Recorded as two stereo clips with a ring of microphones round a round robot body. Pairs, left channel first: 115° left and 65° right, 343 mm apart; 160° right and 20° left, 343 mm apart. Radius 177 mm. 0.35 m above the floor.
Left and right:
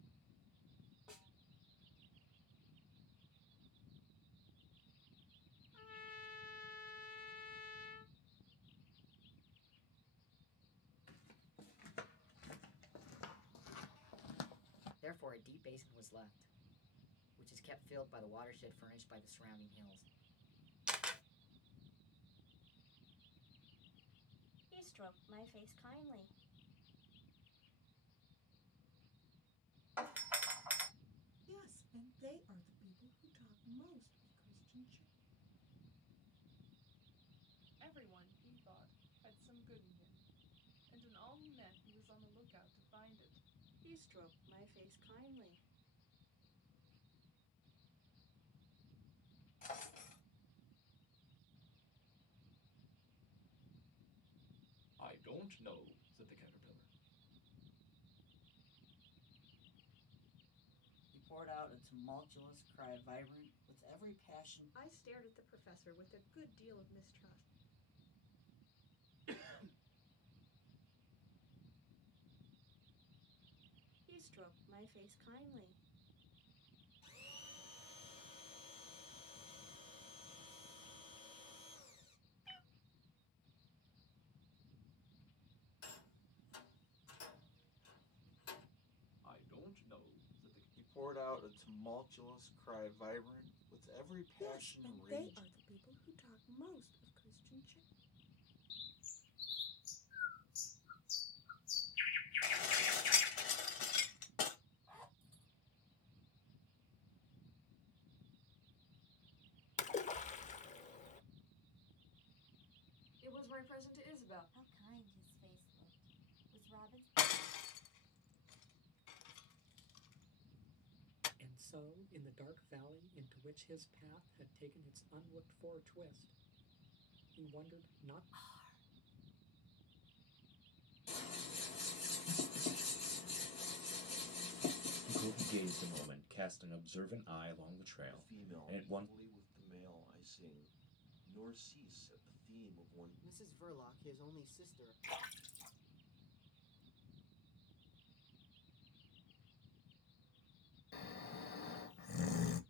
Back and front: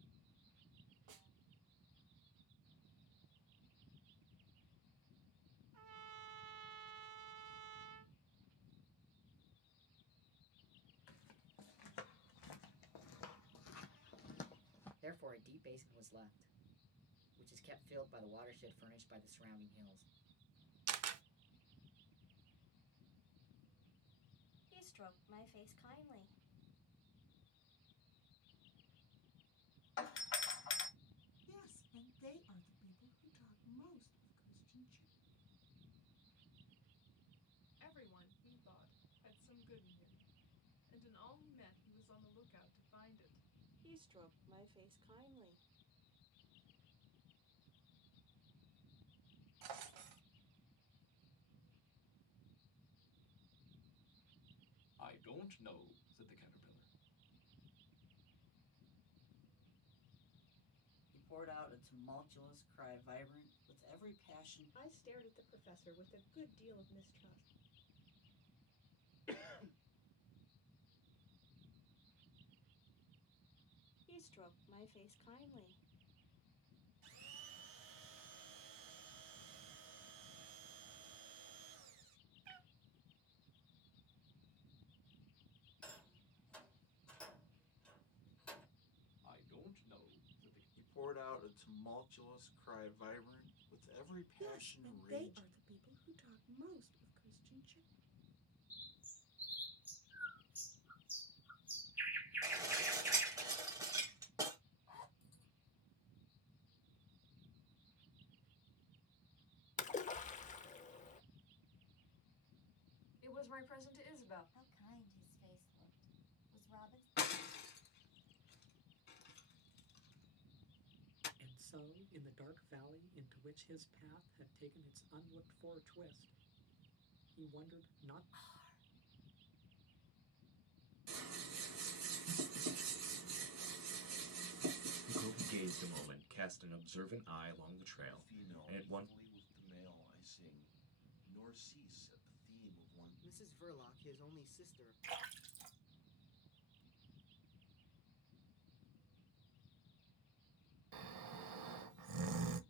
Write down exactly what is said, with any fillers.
Therefore, a deep basin was left, which is kept filled by the watershed furnished by the surrounding hills. He stroked my face kindly. Yes, and they are the people who talk most of Christian Church. Everyone, he thought, had some good in him, and in all he met he was on the lookout to find it. He stroked my face kindly. I don't know, said the caterpillar. He poured out a tumultuous cry, vibrant with every passion. I stared at the professor with a good deal of mistrust. He stroked my face kindly. I don't know. He poured out a tumultuous cry, vibrant with every passion and rage. They are the people who talk most of Christian Church. It was my present to Isabel. How kind his face looked. Was Robin? And so, in the dark valley into which his path had taken its unlooked-for twist, he wondered not... Jacoby gazed a moment, cast an observant eye along the trail, female, and at one... with the male I sing, nor cease at the theme of one... Missus Verloc, his only sister...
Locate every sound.
1.1 s a snare drum: 20° left, 1.7 m
5.7 s a trumpet: 15° left, 1.8 m
11.1 s footsteps: 175° right, 2 m; by 14.9 s 115° left, 0.8 m
15.0 s a man speaking: 70° left, 1.2 m
20.9 s a camera shutter: 20° left, 0.7 m
24.7 s a woman speaking: 160° right, 1.9 m
30.0 s a doorbell: 150° right, 1.5 m
31.5 s a woman speaking: 135° right, 3 m
37.8 s a woman speaking: 140° right, 2 m
43.8 s a woman speaking: 40° right, 1.1 m
49.6 s a drawer: 45° left, 1.2 m
55.0 s a man speaking: straight behind, 2.5 m
61.1 s a man speaking: 175° left, 2.5 m
64.8 s a woman speaking: 140° left, 1.1 m
69.3 s a cough: 80° right, 1.1 m
74.1 s a woman speaking: 95° right, 1.0 m
77.0 s a blender: 40° left, 1.4 m
82.5 s a cat meowing: 20° left, 0.7 m
85.8 s a rattle: 115° left, 1.6 m
89.2 s a man speaking: 175° right, 2.5 m
90.8 s a man speaking: 170° right, 1.6 m
94.4 s a woman speaking: 35° left, 1.0 m
98.7 s a bird: 105° left, 1.3 m
102.4 s dishes clattering: 100° left, 1.6 m
104.9 s a zipper: 165° right, 3 m
109.8 s a splash: 160° left, 0.6 m
113.2 s a woman speaking: 175° right, 3 m
114.5 s a woman speaking: 140° right, 3 m
117.2 s breaking glass: 140° left, 0.7 m
121.4 s a man speaking: 10° right, 1.0 m
128.3 s whispering: 150° left, 1.6 m
131.1 s scissors: 45° left, 1.9 m
135.1 s a man speaking: 5° left, 1.8 m
138.1 s a man speaking: 140° right, 2.5 m
143.2 s a man speaking: 175° left, 0.9 m
145.0 s a splash: 45° left, 1.6 m
150.9 s snoring: 50° left, 0.8 m